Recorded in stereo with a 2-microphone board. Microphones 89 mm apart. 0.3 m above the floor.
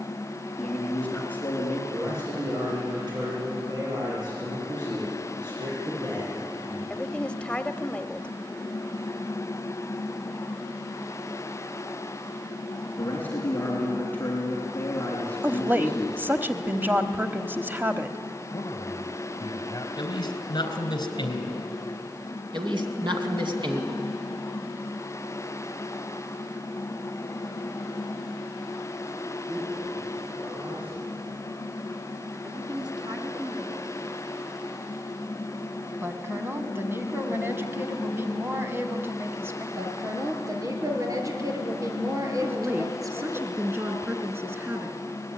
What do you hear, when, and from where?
0.6 s a man speaking: 15° left (ahead or behind), 4 m
1.9 s a man speaking: 55° right (ahead or behind), 8.5 m
6.9 s a woman speaking: 10° left (ahead or behind), 1.0 m
13.0 s a man speaking: 25° left (ahead or behind), 3.5 m
15.4 s a woman speaking: 25° right (ahead or behind), 1.2 m
18.5 s a man speaking: 45° left (ahead or behind), 1.8 m
20.0 s a man speaking: 50° left (ahead or behind), 3.5 m
22.5 s a man speaking: 65° right (ahead or behind), 2.5 m
29.4 s a man speaking: 70° right (ahead or behind), 7 m
32.4 s a woman speaking: 55° right (ahead or behind), 3.5 m
36.0 s a woman speaking: 25° right (ahead or behind), 2 m
39.8 s a woman speaking: 40° right (ahead or behind), 5 m
42.4 s a woman speaking: 30° right (ahead or behind), 3 m